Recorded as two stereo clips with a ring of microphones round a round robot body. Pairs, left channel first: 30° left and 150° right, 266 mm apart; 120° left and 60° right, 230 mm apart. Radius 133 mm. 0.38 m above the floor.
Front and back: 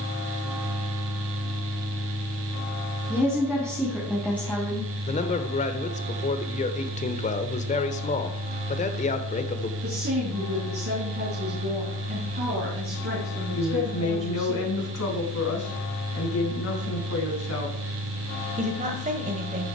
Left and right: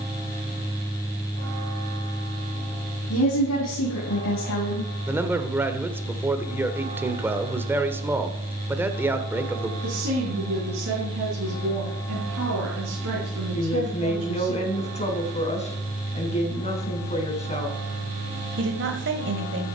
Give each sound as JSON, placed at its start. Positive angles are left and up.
{"t": 3.1, "sound": "a woman speaking", "azimuth_deg": 120, "distance_m": 3.5}
{"t": 5.1, "sound": "a man speaking", "azimuth_deg": 10, "distance_m": 1.6}
{"t": 9.8, "sound": "a woman speaking", "azimuth_deg": -100, "distance_m": 5.0}
{"t": 13.5, "sound": "a woman speaking", "azimuth_deg": 60, "distance_m": 4.5}
{"t": 18.6, "sound": "a woman speaking", "azimuth_deg": -90, "distance_m": 2.0}